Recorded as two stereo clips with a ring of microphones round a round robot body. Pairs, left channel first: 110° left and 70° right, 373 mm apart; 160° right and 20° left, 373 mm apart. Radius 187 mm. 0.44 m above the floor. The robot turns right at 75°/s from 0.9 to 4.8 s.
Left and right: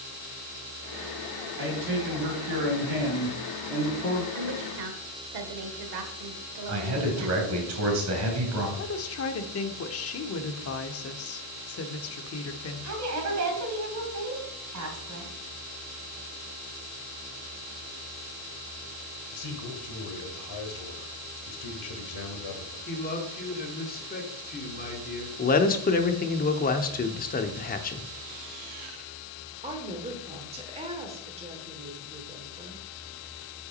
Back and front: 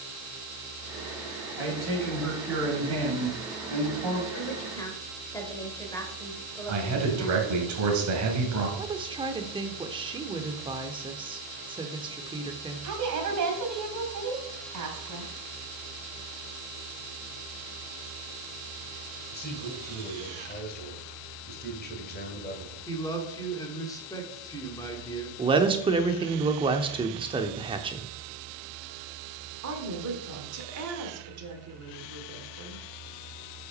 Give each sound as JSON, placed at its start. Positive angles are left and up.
{"t": 1.6, "sound": "a man speaking", "azimuth_deg": -130, "distance_m": 4.5}
{"t": 4.3, "sound": "a woman speaking", "azimuth_deg": -110, "distance_m": 1.4}
{"t": 6.7, "sound": "a man speaking", "azimuth_deg": -20, "distance_m": 2.5}
{"t": 8.8, "sound": "a woman speaking", "azimuth_deg": 95, "distance_m": 0.9}
{"t": 12.8, "sound": "a woman speaking", "azimuth_deg": -20, "distance_m": 2.5}
{"t": 19.3, "sound": "a man speaking", "azimuth_deg": 140, "distance_m": 1.6}
{"t": 22.9, "sound": "a man speaking", "azimuth_deg": 135, "distance_m": 1.5}
{"t": 25.4, "sound": "a man speaking", "azimuth_deg": 80, "distance_m": 0.7}
{"t": 29.6, "sound": "a woman speaking", "azimuth_deg": 0, "distance_m": 1.7}